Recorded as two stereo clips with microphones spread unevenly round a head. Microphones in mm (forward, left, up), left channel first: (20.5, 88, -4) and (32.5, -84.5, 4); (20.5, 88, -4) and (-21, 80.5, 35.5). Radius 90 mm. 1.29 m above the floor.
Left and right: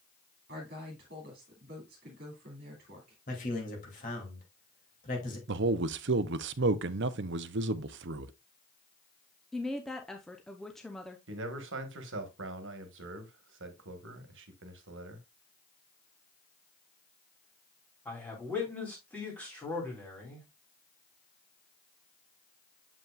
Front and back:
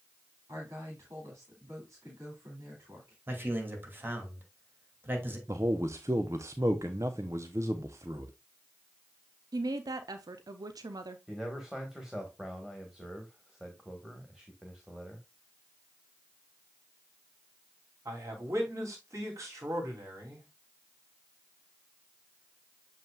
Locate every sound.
0.5 s a woman speaking: 130° right, 2 m
3.3 s a man speaking: 145° left, 2.5 m
5.5 s a man speaking: 95° right, 0.5 m
9.5 s a woman speaking: straight behind, 0.6 m
11.3 s a man speaking: 75° right, 1.3 m
18.1 s a man speaking: 175° left, 3 m